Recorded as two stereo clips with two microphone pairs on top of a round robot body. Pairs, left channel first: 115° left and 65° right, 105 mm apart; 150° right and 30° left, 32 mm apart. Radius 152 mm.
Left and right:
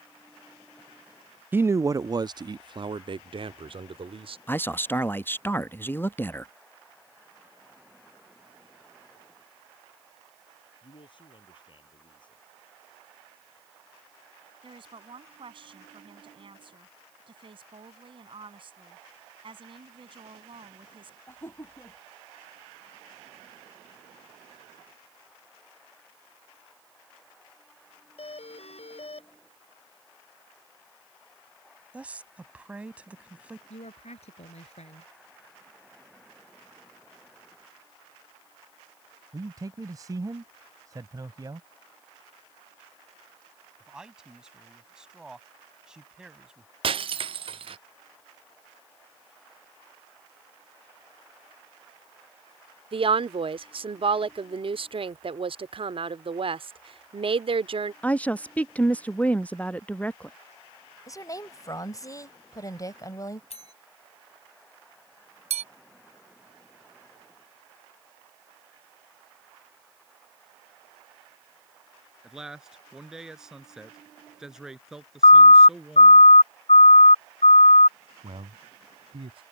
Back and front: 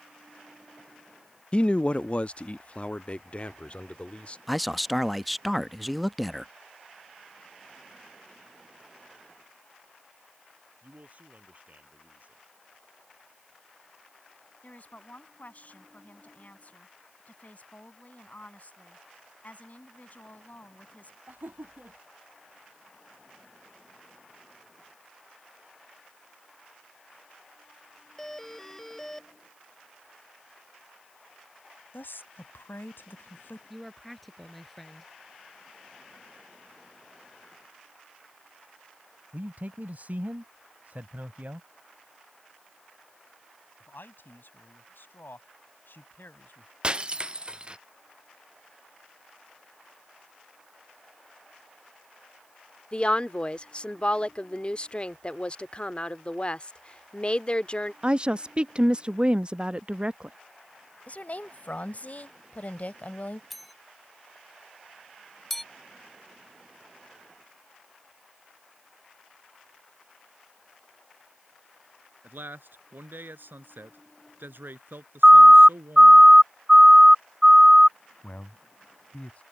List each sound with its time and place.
1.5 s a man speaking: 130° right; by 4.4 s 95° right
4.5 s a man speaking: 115° left
10.8 s a man speaking: 70° left
14.6 s a woman speaking: 105° right
21.3 s laughter: 45° left
28.2 s a doorbell: 130° left
31.9 s a woman speaking: 145° right
33.7 s a woman speaking: 125° left
39.3 s a man speaking: 10° right
43.8 s a man speaking: 150° right
46.8 s breaking glass: 30° right
52.9 s a woman speaking: 95° right
58.0 s a woman speaking: 55° left
61.1 s a woman speaking: 170° left
63.5 s a bell: 120° left
65.5 s a bell: 65° right
72.2 s a man speaking: 20° left
75.2 s a siren: 110° left
78.2 s a man speaking: 100° right